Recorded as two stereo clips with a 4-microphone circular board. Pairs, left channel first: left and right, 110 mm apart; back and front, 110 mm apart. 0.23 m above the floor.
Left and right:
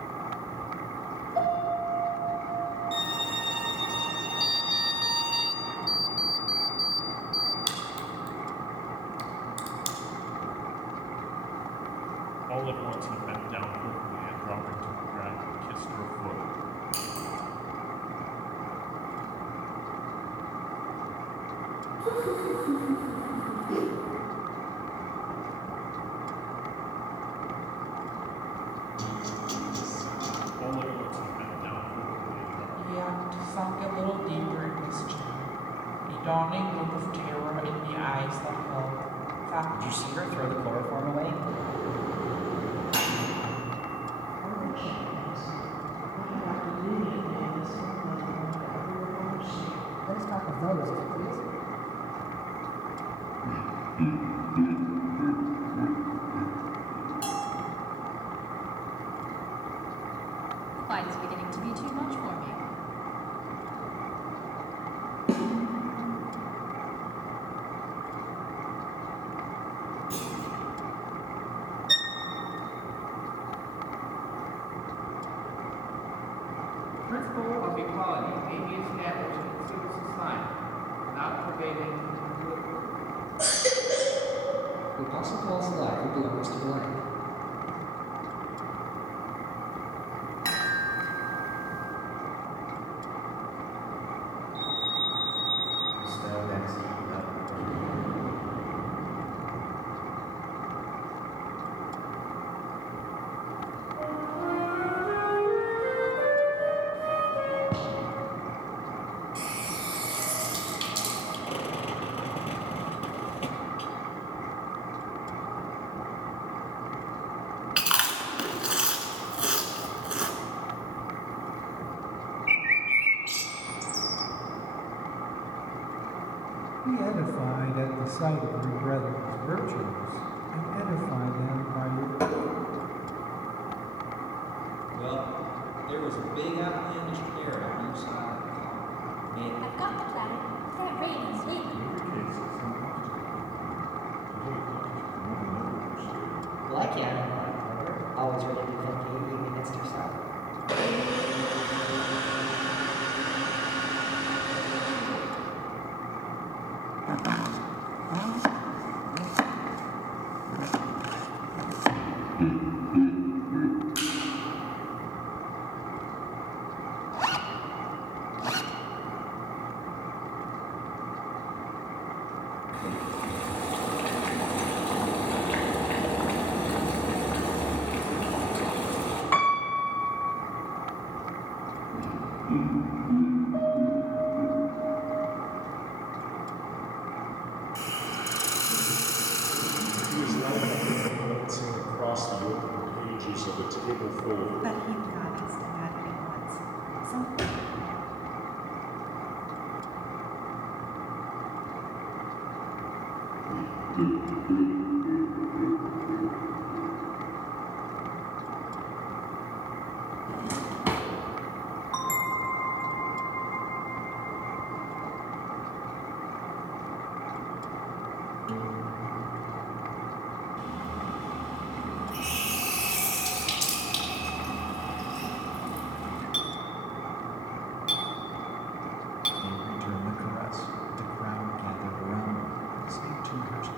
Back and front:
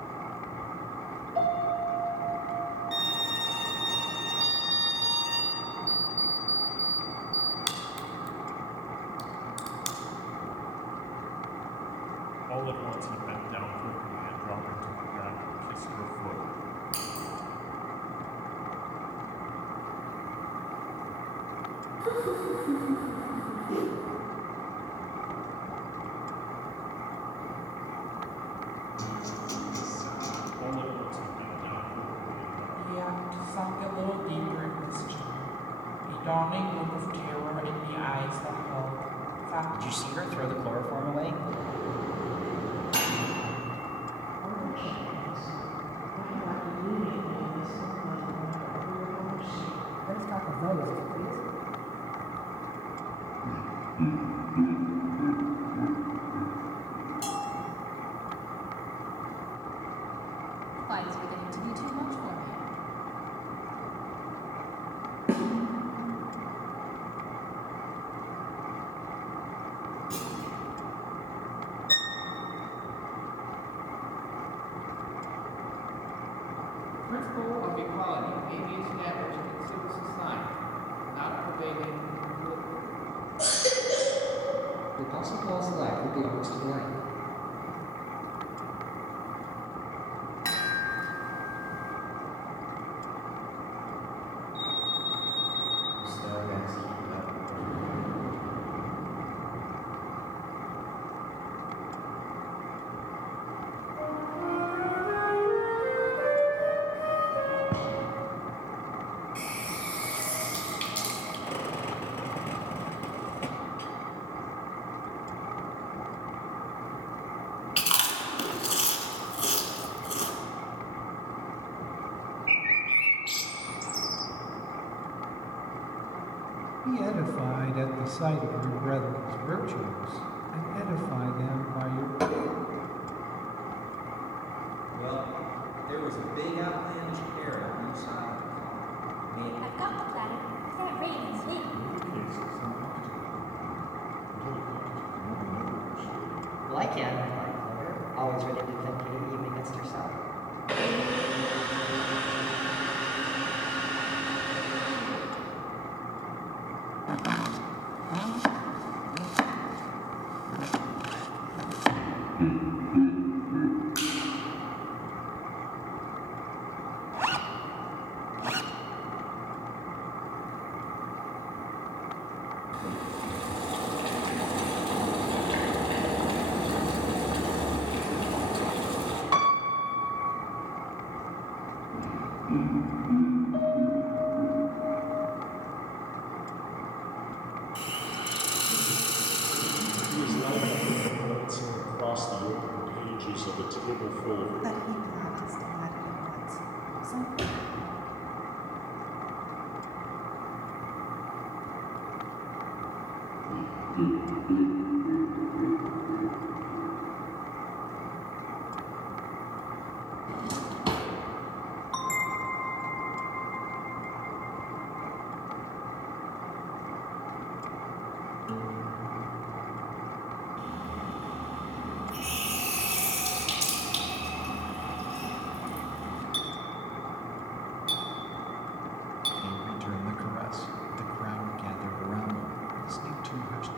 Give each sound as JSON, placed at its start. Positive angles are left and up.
{"t": 1.4, "sound": "a piano", "azimuth_deg": -35, "distance_m": 2.5}
{"t": 2.9, "sound": "a violin", "azimuth_deg": -90, "distance_m": 2.0}
{"t": 4.4, "sound": "an alarm clock", "azimuth_deg": 60, "distance_m": 0.5}
{"t": 7.7, "sound": "a crack", "azimuth_deg": -95, "distance_m": 1.0}
{"t": 12.5, "sound": "a man speaking", "azimuth_deg": -150, "distance_m": 1.0}
{"t": 16.9, "sound": "scissors", "azimuth_deg": -105, "distance_m": 4.0}
{"t": 22.0, "sound": "laughter", "azimuth_deg": -95, "distance_m": 2.5}
{"t": 23.7, "sound": "a whoosh", "azimuth_deg": 170, "distance_m": 1.3}
{"t": 29.0, "sound": "a guitar", "azimuth_deg": -125, "distance_m": 0.7}
{"t": 30.6, "sound": "a man speaking", "azimuth_deg": 20, "distance_m": 2.0}
{"t": 32.8, "sound": "a woman speaking", "azimuth_deg": -150, "distance_m": 1.5}
{"t": 39.7, "sound": "a man speaking", "azimuth_deg": -85, "distance_m": 1.0}
{"t": 41.5, "sound": "a microwave", "azimuth_deg": -135, "distance_m": 5.5}
{"t": 44.4, "sound": "a woman speaking", "azimuth_deg": -85, "distance_m": 4.5}
{"t": 50.1, "sound": "a man speaking", "azimuth_deg": 55, "distance_m": 1.2}
{"t": 53.5, "sound": "laughter", "azimuth_deg": 160, "distance_m": 1.1}
{"t": 57.2, "sound": "a bell", "azimuth_deg": 170, "distance_m": 0.9}
{"t": 60.8, "sound": "a woman speaking", "azimuth_deg": -10, "distance_m": 1.2}
{"t": 65.3, "sound": "a snare drum", "azimuth_deg": -70, "distance_m": 2.0}
{"t": 70.1, "sound": "a clunk", "azimuth_deg": -95, "distance_m": 3.0}
{"t": 71.9, "sound": "a violin", "azimuth_deg": -175, "distance_m": 0.5}
{"t": 76.9, "sound": "a man speaking", "azimuth_deg": -160, "distance_m": 2.5}
{"t": 83.4, "sound": "a baby crying", "azimuth_deg": -160, "distance_m": 3.0}
{"t": 85.0, "sound": "a man speaking", "azimuth_deg": -85, "distance_m": 3.5}
{"t": 90.5, "sound": "a chime", "azimuth_deg": 135, "distance_m": 1.3}
{"t": 94.5, "sound": "an alarm", "azimuth_deg": -155, "distance_m": 1.3}
{"t": 95.9, "sound": "a man speaking", "azimuth_deg": -45, "distance_m": 2.5}
{"t": 97.6, "sound": "an explosion", "azimuth_deg": -110, "distance_m": 3.5}
{"t": 104.0, "sound": "a flute", "azimuth_deg": -120, "distance_m": 4.0}
{"t": 107.7, "sound": "a gunshot", "azimuth_deg": -115, "distance_m": 0.6}
{"t": 109.3, "sound": "a running tap", "azimuth_deg": -105, "distance_m": 1.5}
{"t": 111.5, "sound": "a rattle", "azimuth_deg": 110, "distance_m": 0.9}
{"t": 117.8, "sound": "chewing", "azimuth_deg": -170, "distance_m": 1.1}
{"t": 122.5, "sound": "a bird", "azimuth_deg": -155, "distance_m": 0.6}
{"t": 126.8, "sound": "a man speaking", "azimuth_deg": 80, "distance_m": 1.0}
{"t": 132.2, "sound": "dishes clattering", "azimuth_deg": 85, "distance_m": 0.9}
{"t": 135.0, "sound": "a man speaking", "azimuth_deg": 120, "distance_m": 2.5}
{"t": 139.6, "sound": "a woman speaking", "azimuth_deg": 50, "distance_m": 1.3}
{"t": 141.7, "sound": "a man speaking", "azimuth_deg": -160, "distance_m": 3.0}
{"t": 146.7, "sound": "a man speaking", "azimuth_deg": -80, "distance_m": 1.8}
{"t": 150.7, "sound": "a blender", "azimuth_deg": 110, "distance_m": 1.7}
{"t": 157.1, "sound": "chopping", "azimuth_deg": -95, "distance_m": 0.5}
{"t": 161.9, "sound": "laughter", "azimuth_deg": -20, "distance_m": 1.1}
{"t": 163.9, "sound": "crushing", "azimuth_deg": -120, "distance_m": 3.5}
{"t": 167.1, "sound": "a zipper", "azimuth_deg": 55, "distance_m": 0.6}
{"t": 172.7, "sound": "boiling", "azimuth_deg": 20, "distance_m": 1.9}
{"t": 179.3, "sound": "a piano", "azimuth_deg": 25, "distance_m": 1.1}
{"t": 181.9, "sound": "laughter", "azimuth_deg": -105, "distance_m": 4.5}
{"t": 183.5, "sound": "a piano", "azimuth_deg": -150, "distance_m": 2.5}
{"t": 187.8, "sound": "a hiss", "azimuth_deg": 145, "distance_m": 0.8}
{"t": 190.1, "sound": "a man speaking", "azimuth_deg": -145, "distance_m": 2.5}
{"t": 194.6, "sound": "a woman speaking", "azimuth_deg": -25, "distance_m": 1.3}
{"t": 197.4, "sound": "a thud", "azimuth_deg": 25, "distance_m": 1.9}
{"t": 203.5, "sound": "laughter", "azimuth_deg": 150, "distance_m": 3.0}
{"t": 210.3, "sound": "a drawer", "azimuth_deg": -25, "distance_m": 0.8}
{"t": 211.9, "sound": "a bell", "azimuth_deg": 100, "distance_m": 0.6}
{"t": 218.5, "sound": "a guitar", "azimuth_deg": -70, "distance_m": 0.8}
{"t": 220.6, "sound": "a running tap", "azimuth_deg": 5, "distance_m": 3.0}
{"t": 226.3, "sound": "a clink", "azimuth_deg": -10, "distance_m": 1.1}
{"t": 229.4, "sound": "a man speaking", "azimuth_deg": -90, "distance_m": 1.0}